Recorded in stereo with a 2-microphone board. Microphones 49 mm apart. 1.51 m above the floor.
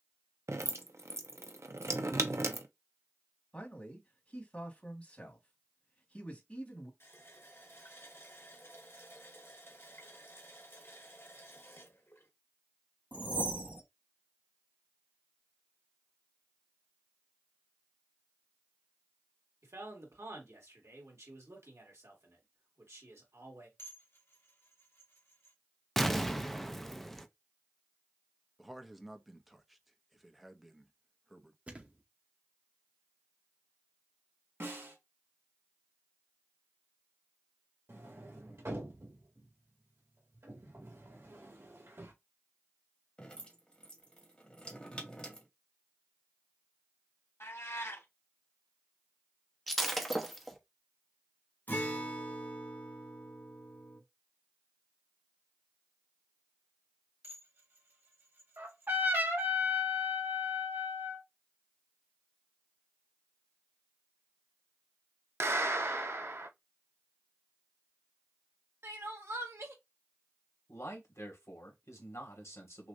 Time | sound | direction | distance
0.5 | dripping | 70° right (ahead or behind) | 0.7 m
3.5 | a man speaking | 25° left (ahead or behind) | 2.0 m
7.0 | a running tap | 55° left (ahead or behind) | 1.2 m
13.1 | a whoosh | 30° right (ahead or behind) | 1.0 m
19.6 | a man speaking | 90° right | 2.5 m
23.8 | dishes clattering | 55° left (ahead or behind) | 1.2 m
26.0 | an explosion | 5° left (ahead or behind) | 0.5 m
28.6 | a man speaking | 5° right (ahead or behind) | 0.9 m
31.7 | a thud | 30° right (ahead or behind) | 0.8 m
34.6 | a snare drum | 60° right (ahead or behind) | 2.5 m
37.9 | a sliding door | 70° right (ahead or behind) | 2 m
43.2 | dripping | 20° left (ahead or behind) | 1.8 m
47.4 | a cat meowing | 60° left (ahead or behind) | 1.8 m
49.7 | breaking glass | centre (ahead or behind) | 0.9 m
51.7 | a guitar | 40° left (ahead or behind) | 1.8 m
57.2 | dishes clattering | 45° right (ahead or behind) | 1.3 m
58.6 | a trumpet | 50° right (ahead or behind) | 1.4 m
65.4 | a clap | 60° right (ahead or behind) | 0.7 m
68.8 | crying | 65° right (ahead or behind) | 1.2 m
70.7 | a man speaking | 75° left (ahead or behind) | 2 m